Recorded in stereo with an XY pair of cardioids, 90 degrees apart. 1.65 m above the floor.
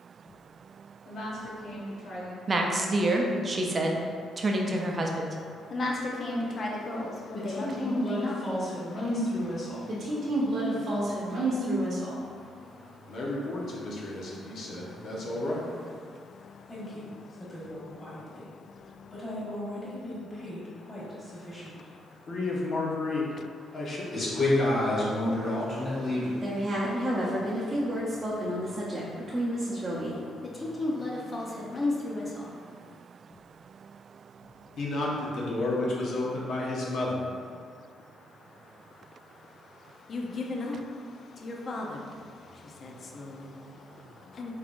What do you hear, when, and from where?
1.1 s a woman speaking: 65° left, 1.6 m
2.5 s a woman speaking: 40° right, 0.5 m
5.7 s a woman speaking: 45° left, 0.8 m
7.3 s a woman speaking: 50° left, 1.2 m
9.9 s a woman speaking: 65° right, 0.8 m
13.1 s a man speaking: 60° left, 0.9 m
16.7 s a woman speaking: 20° left, 1.7 m
22.3 s a man speaking: 45° left, 0.9 m
24.1 s a man speaking: 60° left, 1.8 m
26.4 s a woman speaking: 35° right, 0.7 m
30.4 s a woman speaking: 25° left, 0.6 m
34.8 s a man speaking: 65° left, 0.9 m
40.1 s a woman speaking: 40° left, 0.6 m